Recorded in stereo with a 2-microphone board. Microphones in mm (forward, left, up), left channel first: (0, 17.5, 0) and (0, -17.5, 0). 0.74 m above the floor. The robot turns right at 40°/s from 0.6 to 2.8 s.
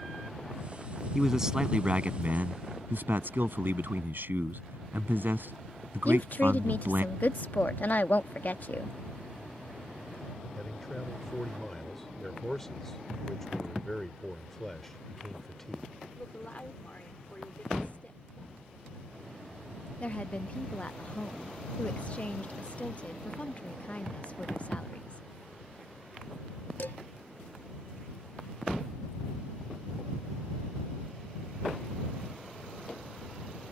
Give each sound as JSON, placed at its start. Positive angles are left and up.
{"t": 1.1, "sound": "a man speaking", "azimuth_deg": -175}
{"t": 6.0, "sound": "a woman speaking", "side_deg": 55}
{"t": 10.6, "sound": "a man speaking", "side_deg": 15}
{"t": 16.1, "sound": "a woman speaking", "side_deg": 45}
{"t": 20.0, "sound": "a woman speaking", "side_deg": 35}
{"t": 26.8, "sound": "dishes clattering", "side_deg": 80}